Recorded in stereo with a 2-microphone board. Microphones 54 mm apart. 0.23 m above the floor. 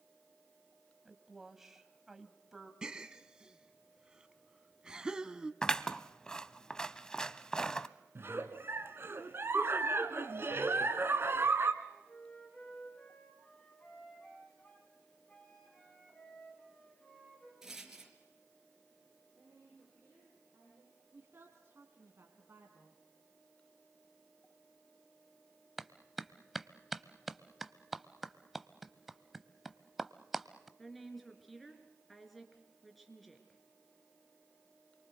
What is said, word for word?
I blush. I burp. We felt talking about the Bible. Their names were Peter, Isaac, Rich, and Jake.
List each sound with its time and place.
1.1 s a woman speaking: 5° right (ahead or behind), 1.5 m
2.8 s a gasp: 15° right (ahead or behind), 1.0 m
5.6 s scissors: 15° left (ahead or behind), 0.6 m
8.2 s a giggle: 50° right (ahead or behind), 1.2 m
11.8 s a flute: 15° left (ahead or behind), 8 m
17.6 s a rattle: 10° right (ahead or behind), 3 m
19.4 s a woman speaking: 50° right (ahead or behind), 9.5 m
21.1 s a woman speaking: 60° right (ahead or behind), 2 m
25.8 s a clap: 5° right (ahead or behind), 0.7 m
30.8 s a woman speaking: centre (ahead or behind), 3.5 m